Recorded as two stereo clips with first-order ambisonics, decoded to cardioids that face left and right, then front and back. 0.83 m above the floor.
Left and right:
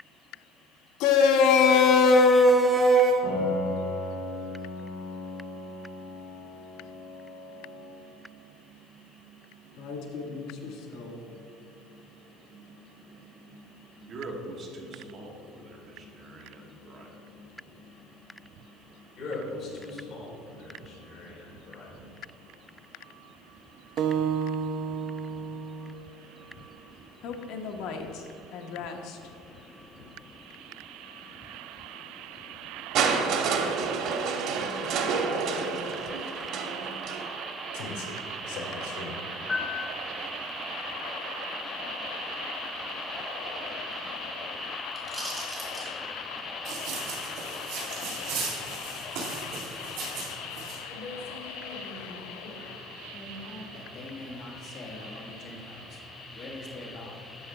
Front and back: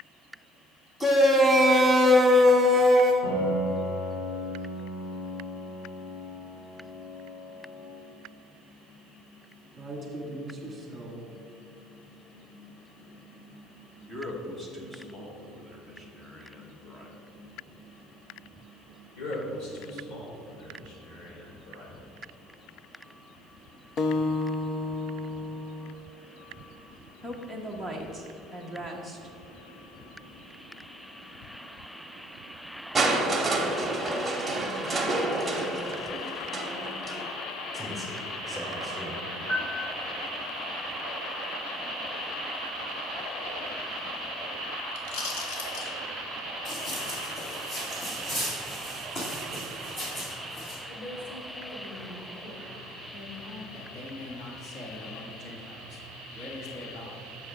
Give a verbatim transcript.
Try to introduce yourself. Europe was too small for their missionary enterprise. Europe was too small for their missionary enterprise. Hope in the light and rest.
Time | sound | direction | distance
1.0 | a shout | 85° left | 1.1 m
3.2 | a piano | 40° left | 2.5 m
9.8 | a man speaking | 110° left | 1.5 m
14.1 | a man speaking | 75° right | 1.1 m
19.1 | a man speaking | 35° left | 3 m
24.0 | a guitar | 50° right | 0.5 m
27.2 | a woman speaking | 85° left | 0.9 m
33.0 | crushing | 100° right | 0.8 m
37.7 | a man speaking | 100° left | 3 m
39.5 | a piano | 35° left | 0.6 m
45.0 | a pop | 10° right | 1.8 m
46.6 | running footsteps | 60° right | 1.8 m
50.9 | a woman speaking | 30° left | 3 m
53.7 | a man speaking | 50° left | 1.7 m